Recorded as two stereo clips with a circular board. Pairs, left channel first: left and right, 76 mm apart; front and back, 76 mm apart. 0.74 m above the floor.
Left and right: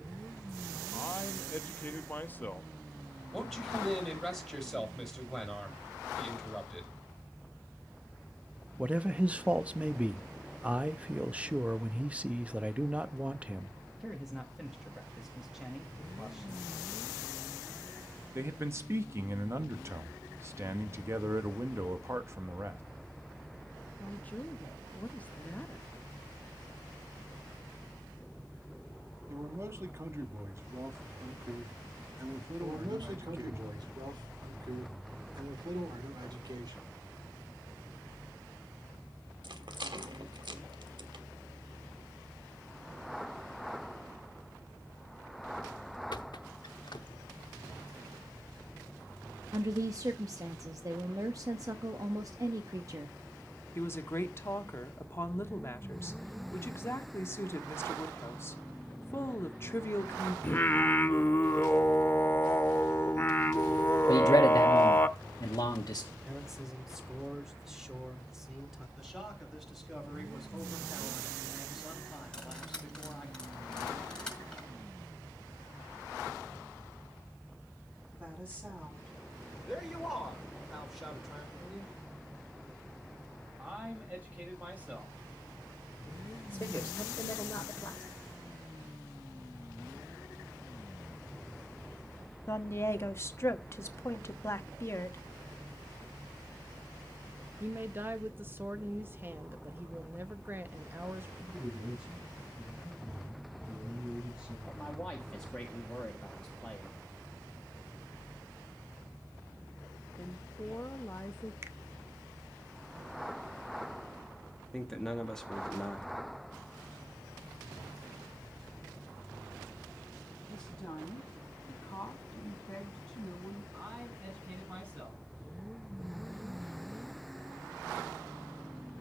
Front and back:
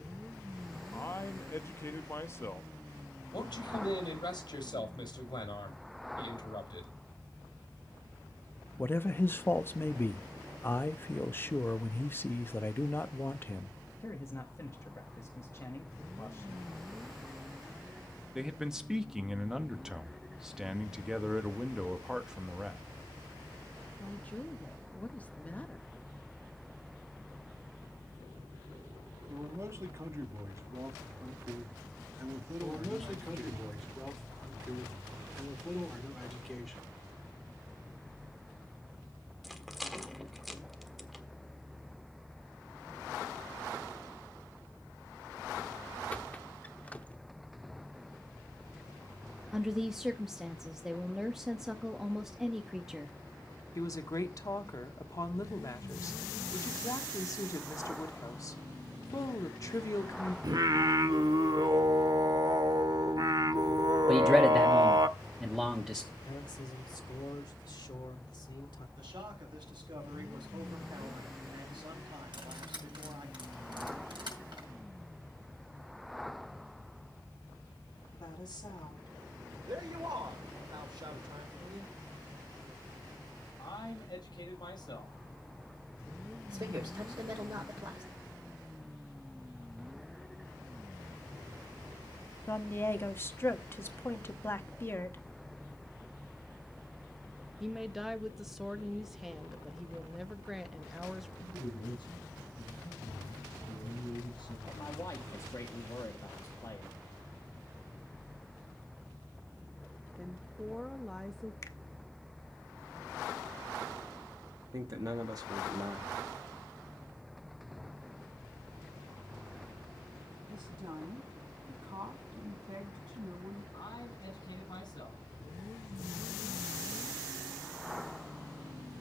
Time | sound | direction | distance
0.9 | a man speaking | 40° left | 0.6 m
3.3 | a man speaking | straight ahead | 4 m
8.8 | a man speaking | 30° right | 0.6 m
14.0 | a man speaking | 10° right | 1.2 m
18.4 | a man speaking | 105° right | 0.9 m
24.0 | a woman speaking | 50° left | 0.9 m
29.3 | a man speaking | 135° right | 1.2 m
32.6 | a man speaking | 90° right | 2.5 m
39.4 | a rattle | 90° right | 1.2 m
46.1 | a squeak | 70° left | 0.7 m
49.5 | a woman speaking | 100° right | 0.8 m
53.8 | a woman speaking | 35° left | 1.3 m
60.4 | singing | 155° left | 0.6 m
64.1 | a man speaking | 100° left | 1.3 m
66.1 | a man speaking | 5° right | 1.9 m
69.0 | a man speaking | 175° right | 5.5 m
72.3 | cutlery clinking | 170° left | 5 m
78.1 | a woman speaking | 25° right | 6.5 m
79.7 | a man speaking | 175° right | 3 m
83.6 | a man speaking | 20° right | 5 m
86.5 | a woman speaking | 155° left | 3 m
92.5 | a woman speaking | 50° left | 1.1 m
97.6 | a woman speaking | 100° right | 0.8 m
101.4 | a man speaking | 10° right | 5.5 m
104.7 | a man speaking | 15° left | 1.5 m
110.2 | a woman speaking | 85° left | 0.6 m
111.6 | a finger snap | 40° right | 0.8 m
114.7 | a man speaking | 170° left | 1.2 m
120.5 | a woman speaking | 170° left | 4.5 m
123.7 | a man speaking | 25° right | 6.5 m